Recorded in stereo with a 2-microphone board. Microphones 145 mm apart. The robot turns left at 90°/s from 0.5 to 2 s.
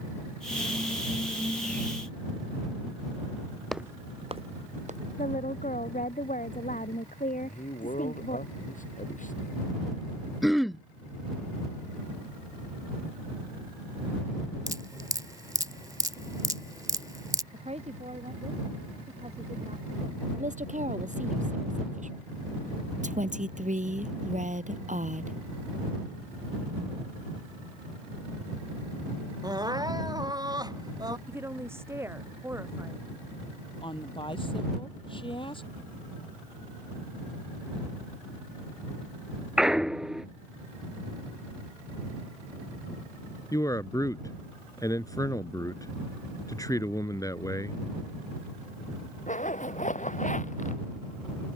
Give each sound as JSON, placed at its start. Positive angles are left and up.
{"t": 3.7, "sound": "footsteps", "side_deg": 0}
{"t": 5.2, "sound": "a woman speaking", "side_deg": 65}
{"t": 7.4, "sound": "a man speaking", "side_deg": 60}
{"t": 10.4, "sound": "throat clearing", "side_deg": 0}
{"t": 14.7, "sound": "dripping", "side_deg": -25}
{"t": 17.5, "sound": "a woman speaking", "side_deg": -45}
{"t": 20.4, "sound": "a woman speaking", "side_deg": -60}
{"t": 23.0, "sound": "a woman speaking", "side_deg": -60}
{"t": 29.4, "sound": "crying", "side_deg": -25}
{"t": 31.3, "sound": "a woman speaking", "side_deg": -15}
{"t": 33.8, "sound": "a woman speaking", "side_deg": 35}
{"t": 39.6, "sound": "a clunk", "side_deg": -5}
{"t": 43.5, "sound": "a man speaking", "side_deg": 25}
{"t": 49.3, "sound": "a zipper", "side_deg": 60}